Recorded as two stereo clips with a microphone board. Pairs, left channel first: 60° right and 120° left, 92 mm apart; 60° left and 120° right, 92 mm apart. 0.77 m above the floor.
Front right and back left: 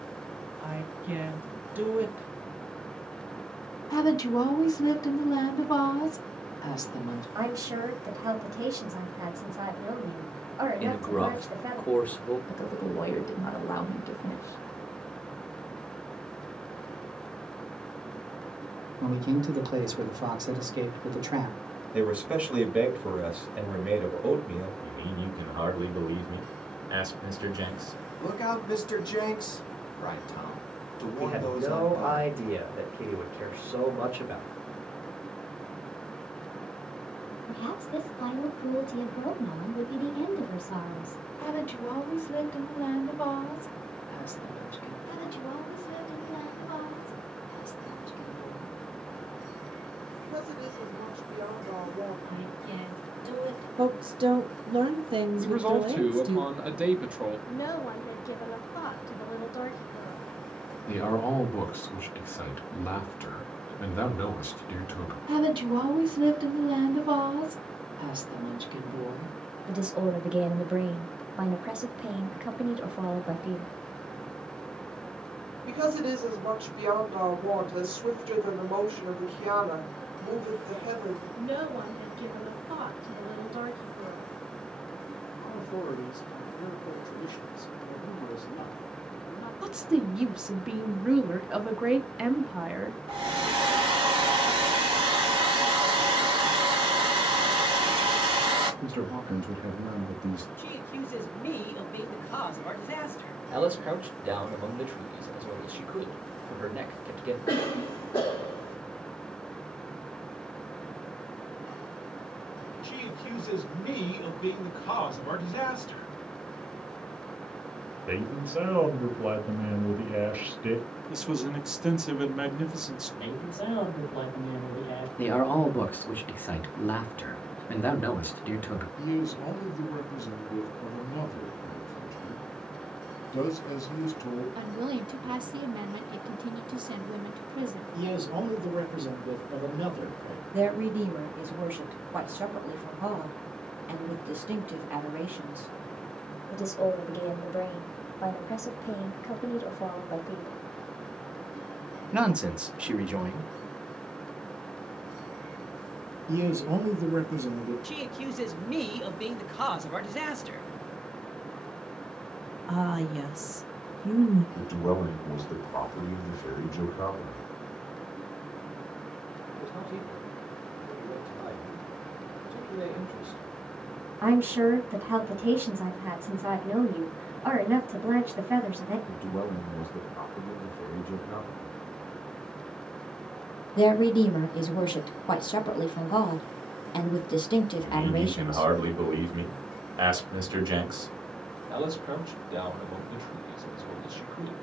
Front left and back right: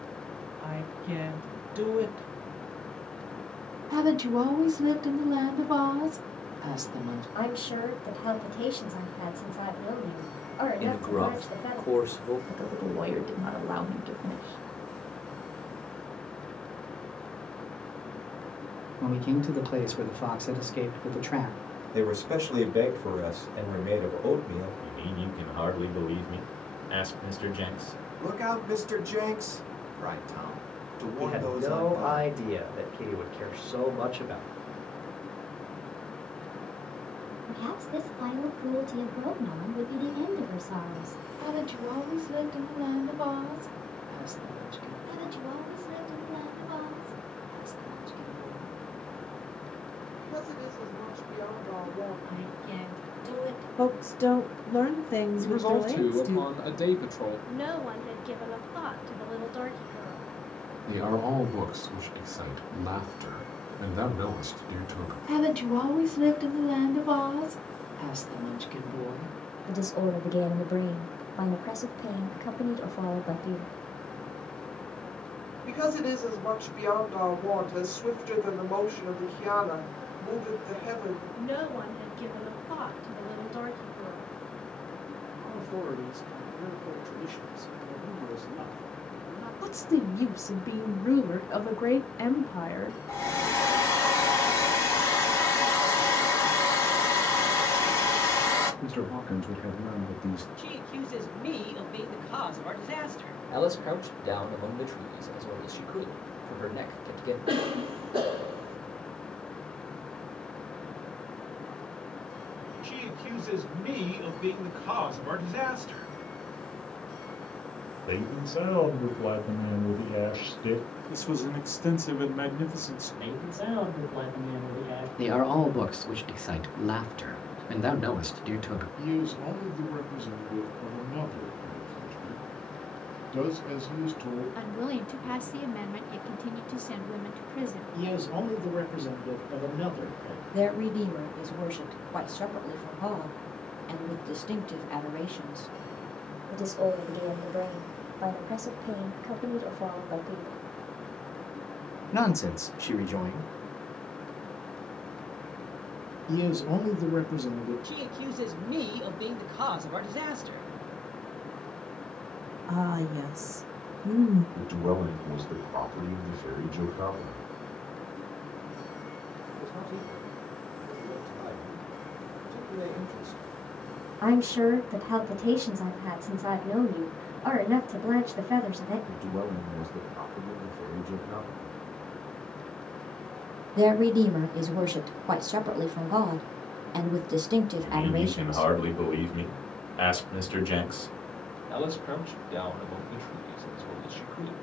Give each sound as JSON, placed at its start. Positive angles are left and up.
{"t": 0.6, "sound": "a woman speaking", "azimuth_deg": 180, "distance_m": 0.7}
{"t": 3.9, "sound": "a woman speaking", "azimuth_deg": -90, "distance_m": 0.8}
{"t": 7.3, "sound": "a woman speaking", "azimuth_deg": 70, "distance_m": 1.3}
{"t": 10.8, "sound": "a man speaking", "azimuth_deg": 10, "distance_m": 0.7}
{"t": 12.5, "sound": "a woman speaking", "azimuth_deg": -70, "distance_m": 0.8}
{"t": 19.0, "sound": "a man speaking", "azimuth_deg": 130, "distance_m": 0.9}
{"t": 21.9, "sound": "a man speaking", "azimuth_deg": -165, "distance_m": 1.1}
{"t": 24.8, "sound": "a man speaking", "azimuth_deg": 80, "distance_m": 1.9}
{"t": 28.2, "sound": "a man speaking", "azimuth_deg": -70, "distance_m": 1.2}
{"t": 31.2, "sound": "a man speaking", "azimuth_deg": 170, "distance_m": 1.2}
{"t": 37.5, "sound": "a woman speaking", "azimuth_deg": -75, "distance_m": 1.7}
{"t": 41.4, "sound": "a woman speaking", "azimuth_deg": -125, "distance_m": 1.2}
{"t": 45.0, "sound": "a woman speaking", "azimuth_deg": -100, "distance_m": 1.4}
{"t": 50.2, "sound": "a woman speaking", "azimuth_deg": 105, "distance_m": 1.6}
{"t": 52.2, "sound": "a woman speaking", "azimuth_deg": 120, "distance_m": 1.9}
{"t": 53.8, "sound": "a woman speaking", "azimuth_deg": 125, "distance_m": 0.8}
{"t": 55.4, "sound": "a man speaking", "azimuth_deg": 50, "distance_m": 0.5}
{"t": 57.5, "sound": "a woman speaking", "azimuth_deg": -45, "distance_m": 0.6}
{"t": 60.9, "sound": "a man speaking", "azimuth_deg": -115, "distance_m": 1.1}
{"t": 65.3, "sound": "a woman speaking", "azimuth_deg": 135, "distance_m": 1.9}
{"t": 69.7, "sound": "a woman speaking", "azimuth_deg": 45, "distance_m": 0.6}
{"t": 75.7, "sound": "a woman speaking", "azimuth_deg": 130, "distance_m": 1.7}
{"t": 81.3, "sound": "a woman speaking", "azimuth_deg": 120, "distance_m": 2.0}
{"t": 85.4, "sound": "a man speaking", "azimuth_deg": -30, "distance_m": 0.7}
{"t": 89.6, "sound": "a woman speaking", "azimuth_deg": 45, "distance_m": 0.6}
{"t": 93.1, "sound": "a hair dryer", "azimuth_deg": 120, "distance_m": 1.3}
{"t": 98.8, "sound": "a man speaking", "azimuth_deg": 140, "distance_m": 0.7}
{"t": 100.6, "sound": "a man speaking", "azimuth_deg": -10, "distance_m": 0.7}
{"t": 103.5, "sound": "a man speaking", "azimuth_deg": 55, "distance_m": 1.2}
{"t": 107.5, "sound": "a cough", "azimuth_deg": -100, "distance_m": 1.2}
{"t": 112.8, "sound": "a man speaking", "azimuth_deg": -50, "distance_m": 1.9}
{"t": 118.1, "sound": "a man speaking", "azimuth_deg": 50, "distance_m": 1.0}
{"t": 121.1, "sound": "a man speaking", "azimuth_deg": 45, "distance_m": 0.7}
{"t": 123.2, "sound": "a man speaking", "azimuth_deg": -55, "distance_m": 1.7}
{"t": 125.2, "sound": "a man speaking", "azimuth_deg": -10, "distance_m": 0.6}
{"t": 129.0, "sound": "a man speaking", "azimuth_deg": -15, "distance_m": 1.0}
{"t": 134.6, "sound": "a woman speaking", "azimuth_deg": 130, "distance_m": 0.7}
{"t": 137.9, "sound": "a man speaking", "azimuth_deg": 130, "distance_m": 1.4}
{"t": 140.5, "sound": "a woman speaking", "azimuth_deg": 105, "distance_m": 1.0}
{"t": 146.5, "sound": "a woman speaking", "azimuth_deg": -95, "distance_m": 0.9}
{"t": 152.1, "sound": "a man speaking", "azimuth_deg": 50, "distance_m": 0.6}
{"t": 156.3, "sound": "a man speaking", "azimuth_deg": 80, "distance_m": 0.6}
{"t": 157.8, "sound": "a man speaking", "azimuth_deg": -145, "distance_m": 0.6}
{"t": 162.7, "sound": "a woman speaking", "azimuth_deg": -155, "distance_m": 0.6}
{"t": 164.5, "sound": "a man speaking", "azimuth_deg": -110, "distance_m": 1.3}
{"t": 169.6, "sound": "a man speaking", "azimuth_deg": -170, "distance_m": 0.9}
{"t": 174.2, "sound": "a woman speaking", "azimuth_deg": -175, "distance_m": 1.2}
{"t": 179.1, "sound": "a man speaking", "azimuth_deg": -110, "distance_m": 0.6}
{"t": 183.8, "sound": "a woman speaking", "azimuth_deg": -85, "distance_m": 0.7}
{"t": 187.8, "sound": "a man speaking", "azimuth_deg": 85, "distance_m": 1.5}
{"t": 191.7, "sound": "a man speaking", "azimuth_deg": 130, "distance_m": 1.6}